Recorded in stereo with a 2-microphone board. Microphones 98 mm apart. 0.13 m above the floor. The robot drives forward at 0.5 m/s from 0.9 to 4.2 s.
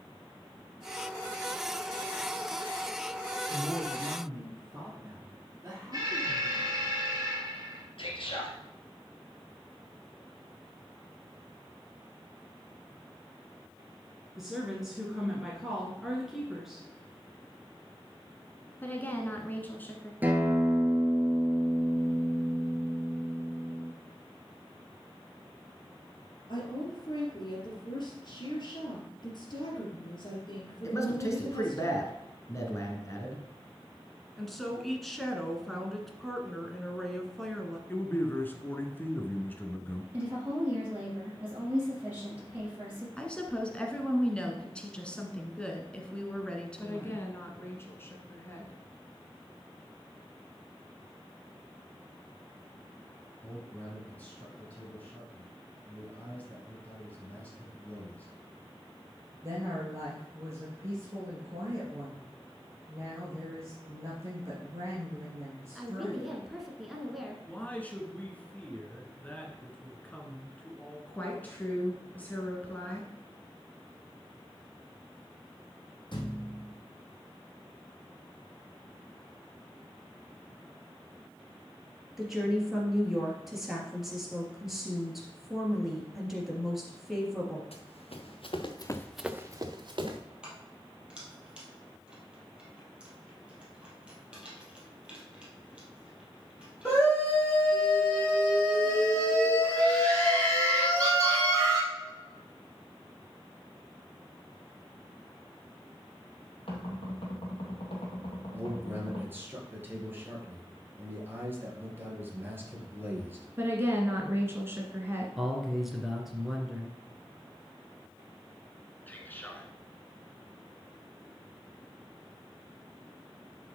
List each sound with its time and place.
3.5 s a woman speaking: 25° right (ahead or behind), 2.5 m
5.9 s an alarm: 40° right (ahead or behind), 3 m
8.0 s a man speaking: 60° left (ahead or behind), 2.5 m
14.4 s a woman speaking: 5° right (ahead or behind), 1.7 m
18.8 s a woman speaking: 20° left (ahead or behind), 1.1 m
20.2 s a guitar: 15° right (ahead or behind), 1.5 m
26.5 s a woman speaking: 50° left (ahead or behind), 3.5 m
30.8 s a man speaking: 30° left (ahead or behind), 1.8 m
34.4 s a woman speaking: centre (ahead or behind), 1.5 m
37.9 s a man speaking: 20° left (ahead or behind), 1.3 m
40.1 s a woman speaking: 20° right (ahead or behind), 5 m
43.2 s a woman speaking: 10° left (ahead or behind), 1.3 m
46.8 s a woman speaking: 25° left (ahead or behind), 1.5 m
53.4 s a man speaking: 15° left (ahead or behind), 5 m
59.4 s a woman speaking: 30° right (ahead or behind), 3 m
65.8 s a woman speaking: centre (ahead or behind), 1.3 m
67.5 s a man speaking: 15° left (ahead or behind), 1.9 m
71.1 s a woman speaking: 15° left (ahead or behind), 1.4 m
76.1 s a thud: 55° left (ahead or behind), 2.5 m
82.2 s a woman speaking: 5° right (ahead or behind), 3 m
87.7 s running footsteps: 80° left, 2 m; by 90.2 s 55° right (ahead or behind), 1.8 m
90.4 s keys jangling: 10° right (ahead or behind), 3 m
96.8 s a scream: 15° left (ahead or behind), 4 m
106.7 s knocking: 65° left (ahead or behind), 2.5 m
108.5 s a man speaking: 20° right (ahead or behind), 2.5 m
113.6 s a woman speaking: 25° right (ahead or behind), 1.9 m
115.4 s a man speaking: centre (ahead or behind), 2 m
119.1 s a man speaking: 20° left (ahead or behind), 1.3 m